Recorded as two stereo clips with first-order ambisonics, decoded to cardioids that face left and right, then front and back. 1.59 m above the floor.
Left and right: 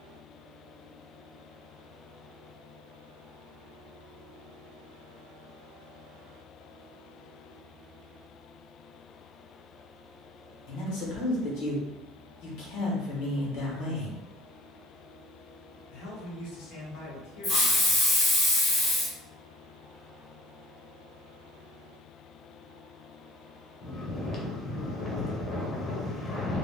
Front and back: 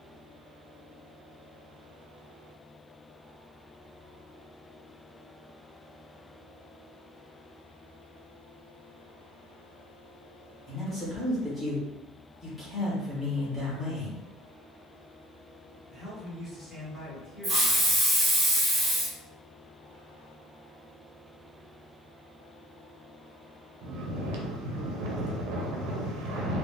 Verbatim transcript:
I never supposed that you, you cared for me in that way. The Helping used to stand by with tears.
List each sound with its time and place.
10.7 s a man speaking: 100° left, 1.1 m
15.9 s a man speaking: 85° left, 1.2 m
17.4 s a hiss: 125° left, 1.4 m
23.8 s snoring: 160° left, 0.5 m